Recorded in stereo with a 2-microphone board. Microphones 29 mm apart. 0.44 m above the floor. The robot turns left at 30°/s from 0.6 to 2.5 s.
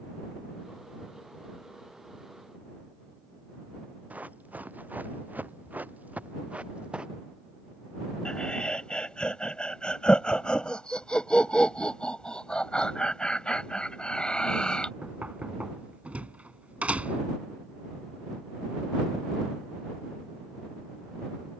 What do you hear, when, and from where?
4.1 s running footsteps: 65° right (ahead or behind); by 7.1 s 35° right (ahead or behind)
8.2 s laughter: 35° left (ahead or behind)
15.0 s knocking: 50° right (ahead or behind)